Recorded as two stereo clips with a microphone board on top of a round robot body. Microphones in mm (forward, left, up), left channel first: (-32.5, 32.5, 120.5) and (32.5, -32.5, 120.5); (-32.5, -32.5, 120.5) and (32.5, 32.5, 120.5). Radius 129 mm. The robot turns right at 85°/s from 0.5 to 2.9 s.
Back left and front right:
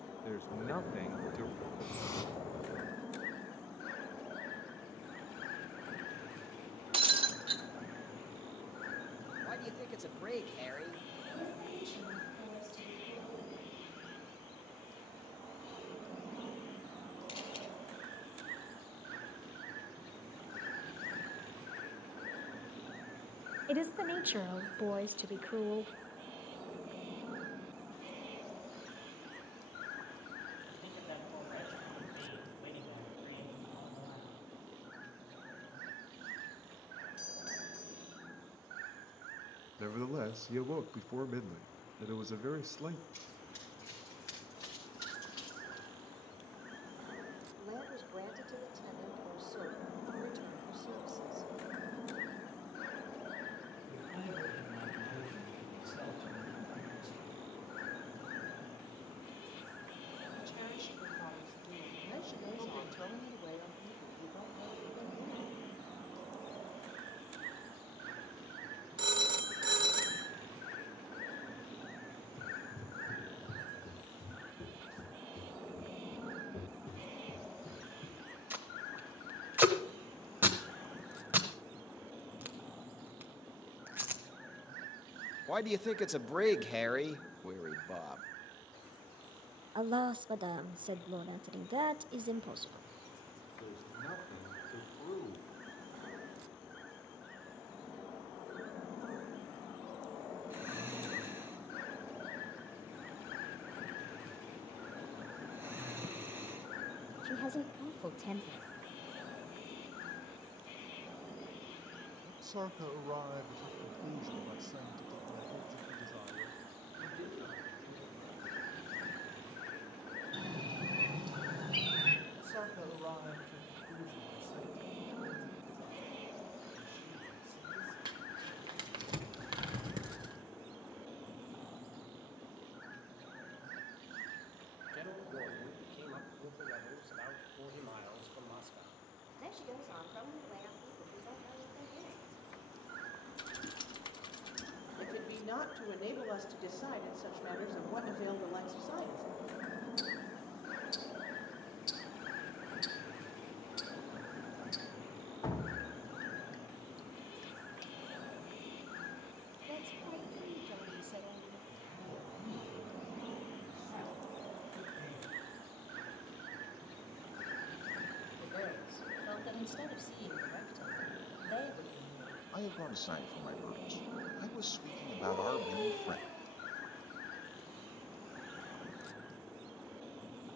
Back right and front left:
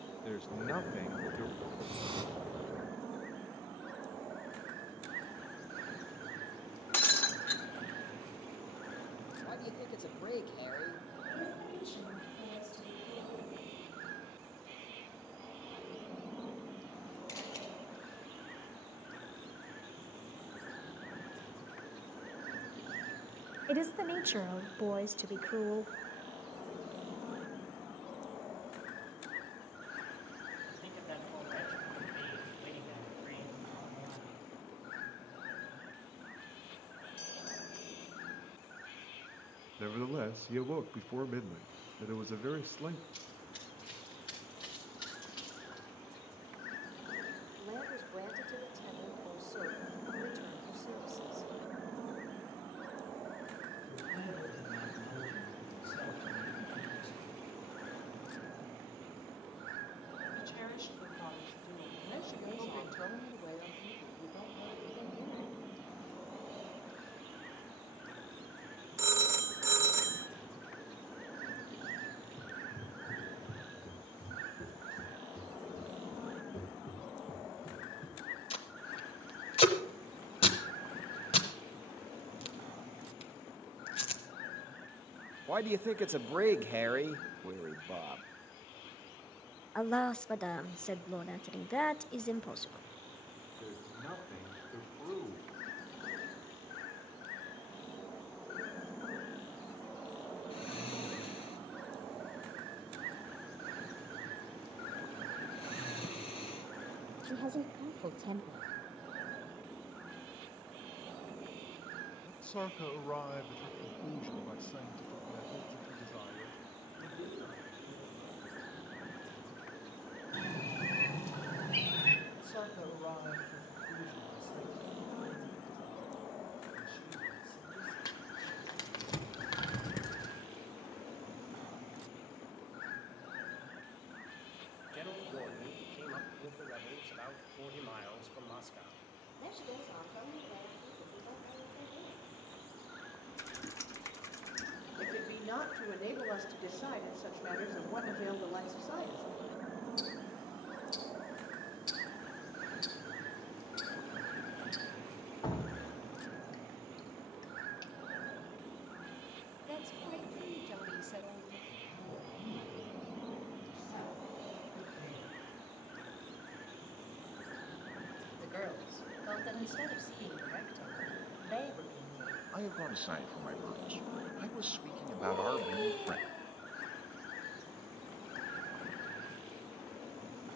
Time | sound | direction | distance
0.2 | a man speaking | 155° left | 0.6 m
1.8 | dripping | 55° left | 3 m
6.9 | breaking glass | 65° right | 1.5 m
9.4 | a man speaking | 135° right | 0.8 m
11.3 | a woman speaking | 135° right | 8 m
17.3 | a camera shutter | 170° left | 3.5 m
23.7 | a woman speaking | 5° left | 0.8 m
30.7 | a man speaking | 175° right | 5 m
37.2 | a doorbell | 120° right | 4.5 m
39.8 | a man speaking | 10° right | 0.7 m
43.1 | running footsteps | 160° right | 6.5 m
47.6 | a woman speaking | 5° right | 1.5 m
53.9 | a man speaking | 130° right | 8 m
60.4 | a woman speaking | straight behind | 3 m
62.0 | a woman speaking | straight behind | 1.8 m
69.0 | a phone ringing | 10° right | 1.2 m
72.4 | running footsteps | 165° left | 4.5 m
78.5 | tape being pulled | 115° right | 0.9 m
85.5 | a man speaking | 40° left | 0.6 m
89.8 | a woman speaking | 55° right | 0.7 m
93.6 | a man speaking | 155° left | 1.8 m
100.5 | snoring | 110° right | 1.5 m
107.2 | a woman speaking | 45° left | 0.5 m
112.2 | a man speaking | 60° right | 0.8 m
117.0 | a man speaking | 155° right | 7 m
120.3 | a bird | 75° right | 3 m
122.3 | a man speaking | 110° right | 3 m
128.1 | crumpling | 85° right | 1.2 m
134.9 | a man speaking | 50° right | 1.7 m
139.3 | a woman speaking | 120° right | 3 m
143.3 | typing on a keyboard | 170° left | 1.5 m
145.0 | a woman speaking | straight behind | 3 m
150.0 | ticking | straight behind | 5 m
155.4 | dripping | 175° right | 1.4 m
159.7 | a woman speaking | 40° right | 1.3 m
161.7 | a woman speaking | 110° right | 8 m
168.4 | a woman speaking | 150° left | 2 m
172.5 | a man speaking | 120° left | 0.7 m
175.2 | a scream | 115° right | 7.5 m